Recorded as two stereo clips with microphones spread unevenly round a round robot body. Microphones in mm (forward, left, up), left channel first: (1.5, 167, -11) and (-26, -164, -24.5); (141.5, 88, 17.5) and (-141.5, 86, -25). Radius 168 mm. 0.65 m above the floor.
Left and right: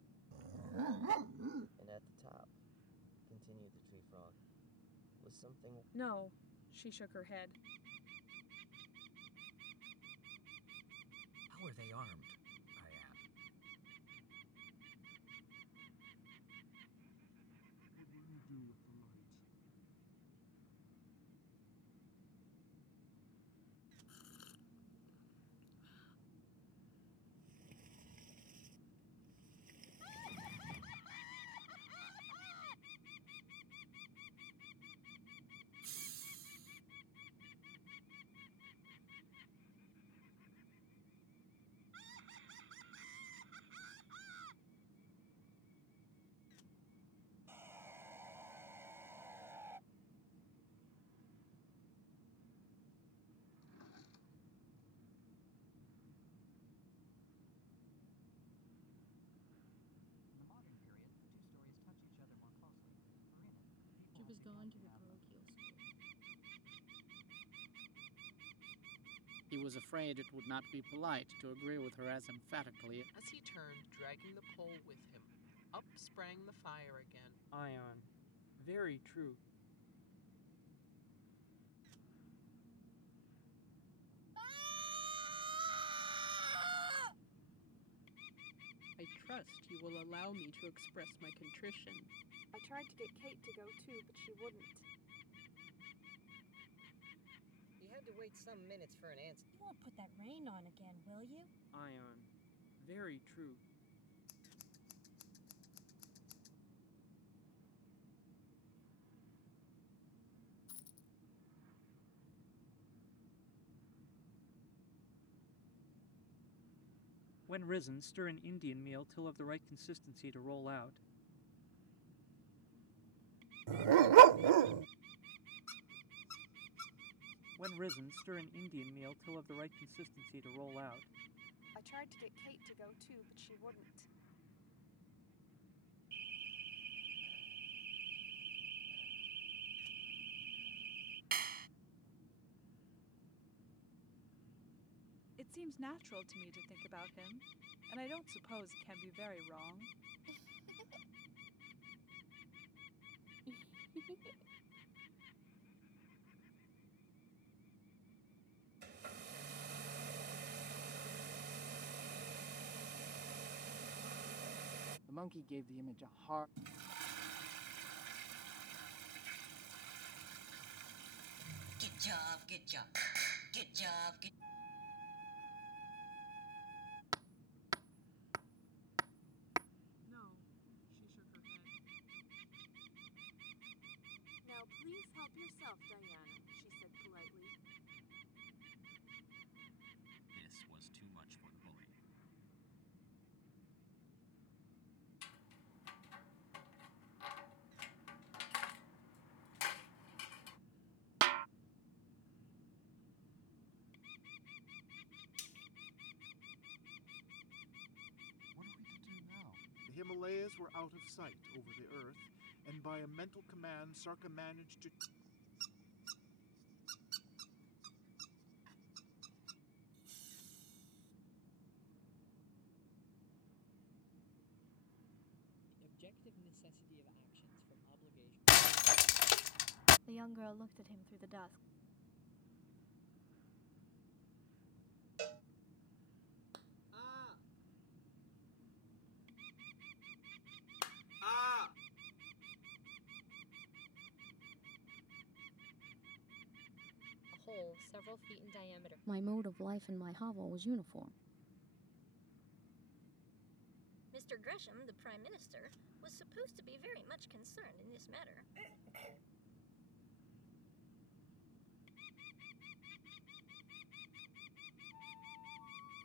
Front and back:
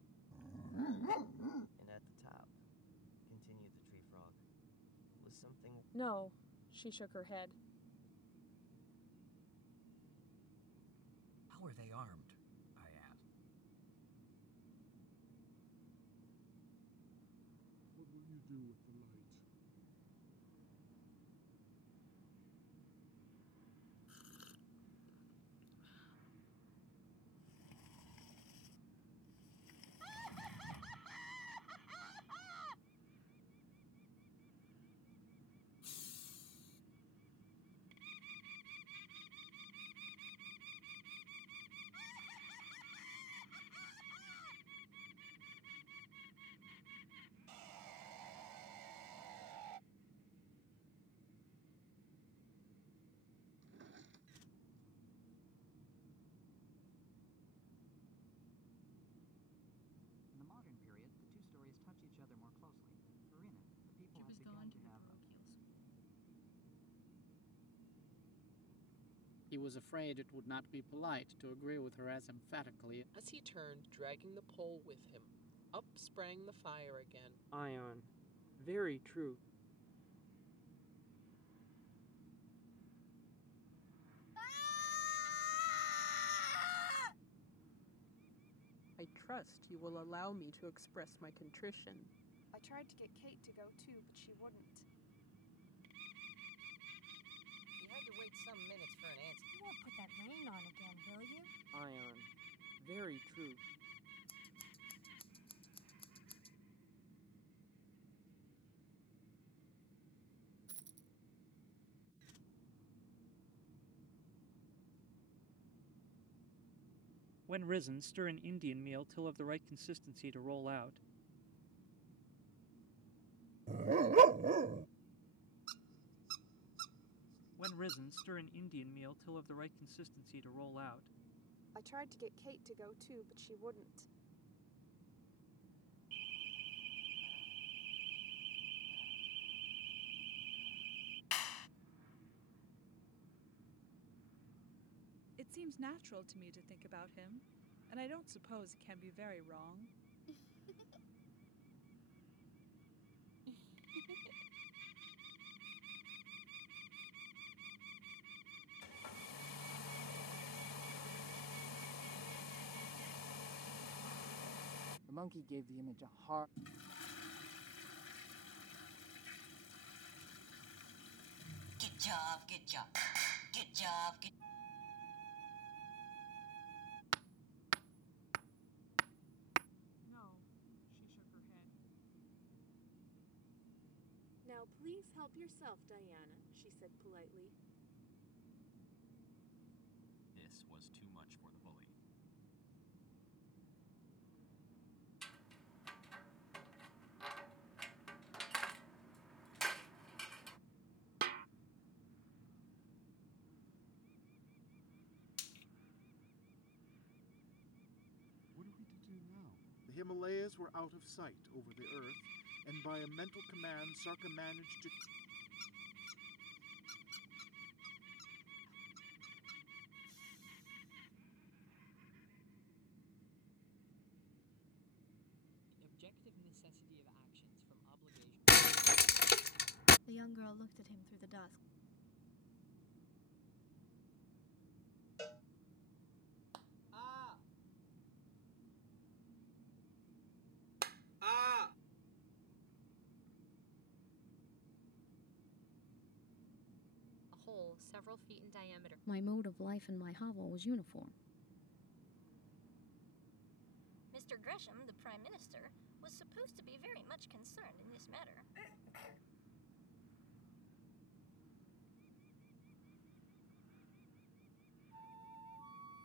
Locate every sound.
0.3 s a dog barking: 95° right; by 1.7 s 30° right
1.8 s a man speaking: 20° right
5.9 s a woman speaking: 75° left
11.5 s a man speaking: 140° right
17.9 s a man speaking: 125° left
24.1 s a gasp: 40° left
27.3 s a sliding door: 30° right
30.0 s laughter: 90° left
35.8 s laughter: 45° right
41.9 s laughter: 40° right
47.5 s sawing: straight behind
53.6 s a drawer: 130° left
60.3 s a man speaking: 90° left
64.2 s a woman speaking: 20° right
69.5 s a man speaking: 55° right
73.1 s a woman speaking: 110° left
77.5 s a man speaking: 90° left
84.4 s a shout: 20° right
89.0 s a woman speaking: 85° left
92.5 s a woman speaking: 10° right
97.8 s a man speaking: 155° right
99.5 s a woman speaking: 20° right
101.7 s a man speaking: 125° left
104.3 s scissors: 70° left
110.7 s a dropped coin: 125° left
117.5 s a man speaking: 140° left
123.7 s a dog barking: 110° right
125.7 s a squeak: 160° left
127.6 s a man speaking: 20° right
131.8 s a woman speaking: 105° left
136.1 s an alarm: 155° right
141.3 s a clap: 30° right
145.4 s a woman speaking: straight behind
150.3 s a giggle: 60° right
153.5 s a giggle: straight behind
158.8 s a hair dryer: 30° right
165.1 s a woman speaking: 170° right
166.6 s a toilet flushing: 50° right
171.8 s singing: 155° right
174.4 s a flute: 155° right
177.1 s hammering: 170° right
180.1 s a woman speaking: 40° right
184.4 s a woman speaking: 125° left
190.3 s a man speaking: 40° right
195.2 s scissors: 95° left
201.2 s a snare drum: 115° right
205.4 s frying: 20° left
208.5 s a man speaking: 110° right
209.9 s a man speaking: 45° left
215.0 s a squeak: 75° right
219.9 s laughter: 80° right
225.7 s a man speaking: 150° left
228.5 s breaking glass: 60° left
230.1 s a woman speaking: 20° right
235.2 s a cowbell: 80° right
236.5 s a scream: 155° right
240.8 s a scream: 130° left
247.3 s a woman speaking: 160° left
249.1 s a woman speaking: 35° right
254.1 s a woman speaking: 150° right
258.6 s a sneeze: 25° right
264.9 s a flute: 105° left